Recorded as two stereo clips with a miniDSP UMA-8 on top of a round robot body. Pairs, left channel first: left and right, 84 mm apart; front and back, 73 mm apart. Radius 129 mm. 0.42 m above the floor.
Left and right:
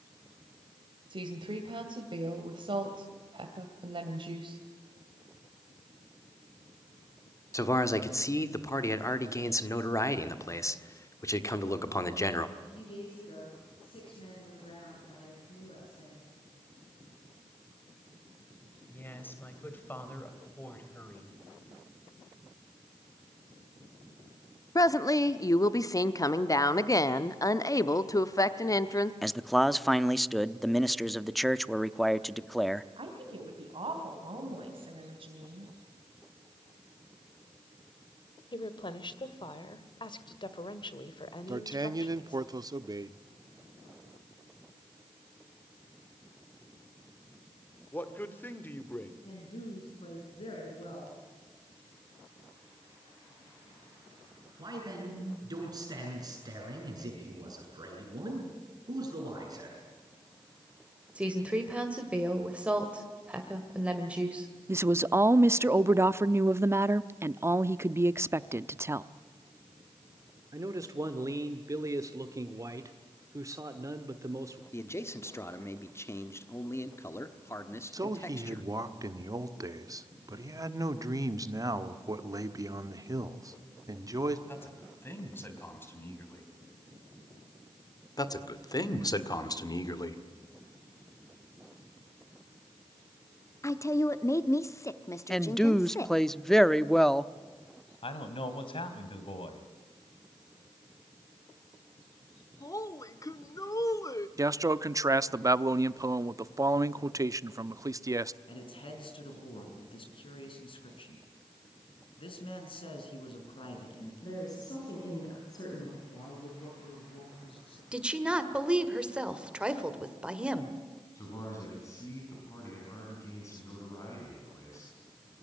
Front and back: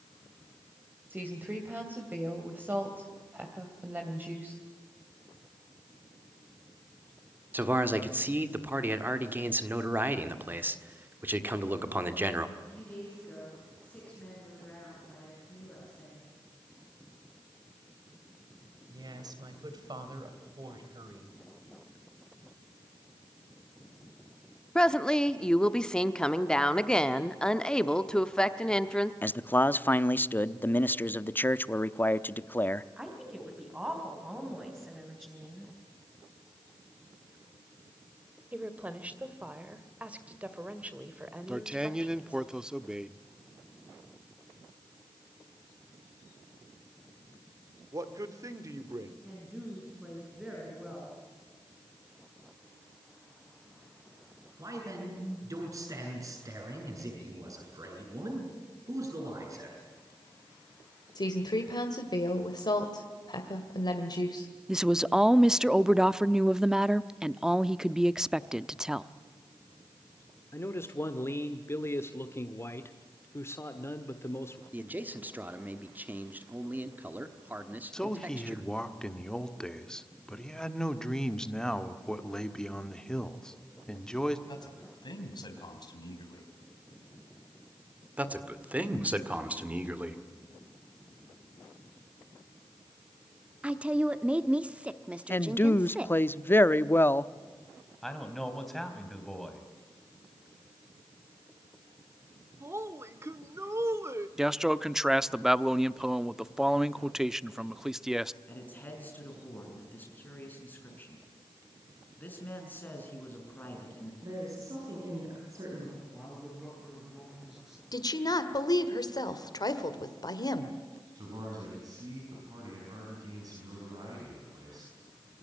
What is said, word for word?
Season three pounds of veal with salt, pepper and lemon juice. So far as I could see, the party had already gained some notoriety in the place, which had come to look upon the general. Yes, my good father of Port Hurry. Presently, you will be seen coming down again, unable to effect an entrance. As the clause finally stood, the ministers of the church were required to declare, I think it would be awful homely, Simimogene. He replenished the fire, asked deferentially for any D'Artagnan and Porthos obeyed. What good thing do you bring? And Goose plays very well. Why then, don't stand staring as if you was afraid, woman. Who's the wiser? Season three pounds of veal with salt, pepper, and lemon juice. This was all Mister Oberdoffer knew of the matter, and all he could be expected to tell. I noticed one lean, bilious-looking wight who sought none but the most... The adjacent strata may be changed only in color, hardness, so and texture. So he had walked in the old days, but he had no dreams now of what lay beyond the hills. Enjoys... That's a good thing, said Comston eagerly. That's a good thing, said Comston eagerly. I tell you, it made me sick, Mister And Jenkins. And Dews plays very well. I don't know what's happening to the boy. Holy cannoli! Jastrow contrasts the Babylonian poem with the following quotation from Ecclesiastes. At its head stood a board with this curious inscription. This man says he was a private and... There's something in that, certainly. Did she not believe herself trifled with by him? So far as I could see, the party had already gained some notoriety in the place,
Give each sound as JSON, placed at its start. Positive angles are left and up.
{"t": 1.1, "sound": "a woman speaking", "azimuth_deg": -115, "distance_m": 2.5}
{"t": 7.5, "sound": "a man speaking", "azimuth_deg": 125, "distance_m": 1.9}
{"t": 12.6, "sound": "a woman speaking", "azimuth_deg": 75, "distance_m": 7.5}
{"t": 18.9, "sound": "a woman speaking", "azimuth_deg": 155, "distance_m": 2.5}
{"t": 24.8, "sound": "a woman speaking", "azimuth_deg": 75, "distance_m": 1.0}
{"t": 29.2, "sound": "a man speaking", "azimuth_deg": 0, "distance_m": 0.9}
{"t": 33.0, "sound": "a woman speaking", "azimuth_deg": -105, "distance_m": 4.5}
{"t": 38.5, "sound": "a woman speaking", "azimuth_deg": 110, "distance_m": 1.9}
{"t": 41.5, "sound": "a man speaking", "azimuth_deg": -100, "distance_m": 0.9}
{"t": 47.9, "sound": "a man speaking", "azimuth_deg": 150, "distance_m": 2.0}
{"t": 49.2, "sound": "a woman speaking", "azimuth_deg": 100, "distance_m": 5.0}
{"t": 54.6, "sound": "a man speaking", "azimuth_deg": -135, "distance_m": 8.0}
{"t": 61.1, "sound": "a woman speaking", "azimuth_deg": -15, "distance_m": 2.0}
{"t": 64.7, "sound": "a woman speaking", "azimuth_deg": -105, "distance_m": 0.8}
{"t": 70.5, "sound": "a man speaking", "azimuth_deg": -50, "distance_m": 1.4}
{"t": 74.7, "sound": "a man speaking", "azimuth_deg": 130, "distance_m": 1.5}
{"t": 77.9, "sound": "a man speaking", "azimuth_deg": -75, "distance_m": 1.7}
{"t": 84.5, "sound": "a man speaking", "azimuth_deg": 25, "distance_m": 3.5}
{"t": 88.2, "sound": "a man speaking", "azimuth_deg": 115, "distance_m": 2.0}
{"t": 93.6, "sound": "a woman speaking", "azimuth_deg": 115, "distance_m": 1.1}
{"t": 95.3, "sound": "a woman speaking", "azimuth_deg": 5, "distance_m": 0.8}
{"t": 98.0, "sound": "a man speaking", "azimuth_deg": 90, "distance_m": 3.0}
{"t": 102.6, "sound": "a woman speaking", "azimuth_deg": 130, "distance_m": 1.4}
{"t": 104.4, "sound": "a man speaking", "azimuth_deg": -100, "distance_m": 0.9}
{"t": 108.5, "sound": "a man speaking", "azimuth_deg": 70, "distance_m": 6.5}
{"t": 114.2, "sound": "a woman speaking", "azimuth_deg": 135, "distance_m": 7.0}
{"t": 116.1, "sound": "a man speaking", "azimuth_deg": 95, "distance_m": 7.0}
{"t": 117.9, "sound": "a woman speaking", "azimuth_deg": -15, "distance_m": 2.0}
{"t": 121.2, "sound": "a man speaking", "azimuth_deg": 145, "distance_m": 6.0}